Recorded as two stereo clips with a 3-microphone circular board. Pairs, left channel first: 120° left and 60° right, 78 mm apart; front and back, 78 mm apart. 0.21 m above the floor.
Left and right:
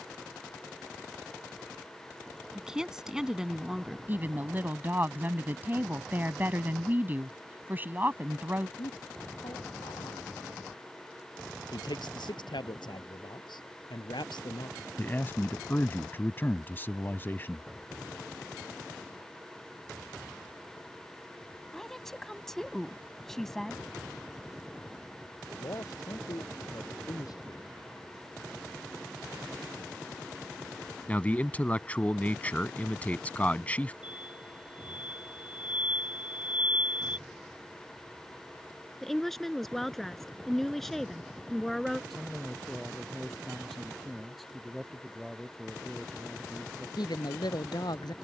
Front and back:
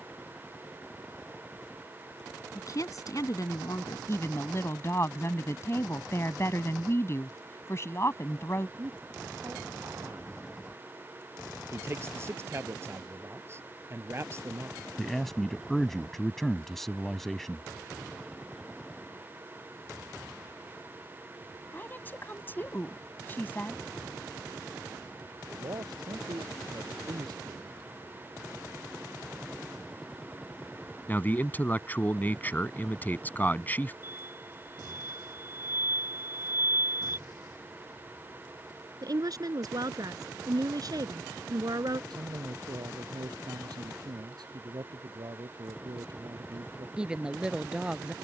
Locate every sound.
2.5 s a woman speaking: 20° left
4.1 s a woman speaking: 15° right
8.8 s a man speaking: 125° left
11.7 s a man speaking: 125° left
15.0 s a man speaking: 85° left
21.7 s a woman speaking: 40° left
25.5 s a man speaking: 155° left
31.1 s a man speaking: 55° left
34.0 s an explosion: 120° left
39.0 s a woman speaking: 155° right
42.1 s a man speaking: 150° right
47.0 s a woman speaking: 105° left